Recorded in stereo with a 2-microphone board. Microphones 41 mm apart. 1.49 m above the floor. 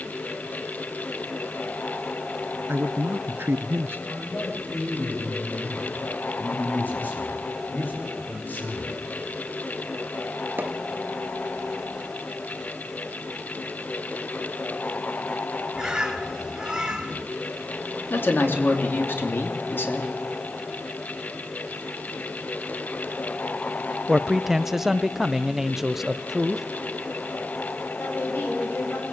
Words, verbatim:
I would not have treated him so. That's a nice word to use to me, he said. Or pretense is unbecoming in angels of truth.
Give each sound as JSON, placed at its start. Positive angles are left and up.
{"t": 2.7, "sound": "a man speaking", "side_deg": -65, "distance_m": 0.7}
{"t": 4.1, "sound": "a man speaking", "side_deg": 70, "distance_m": 9.0}
{"t": 6.4, "sound": "a man speaking", "side_deg": 50, "distance_m": 4.5}
{"t": 10.6, "sound": "a pop", "side_deg": -55, "distance_m": 1.3}
{"t": 15.8, "sound": "a bird", "side_deg": -20, "distance_m": 1.7}
{"t": 18.1, "sound": "a woman speaking", "side_deg": 65, "distance_m": 3.0}
{"t": 24.1, "sound": "a man speaking", "side_deg": -5, "distance_m": 0.6}
{"t": 28.0, "sound": "a woman speaking", "side_deg": 55, "distance_m": 6.0}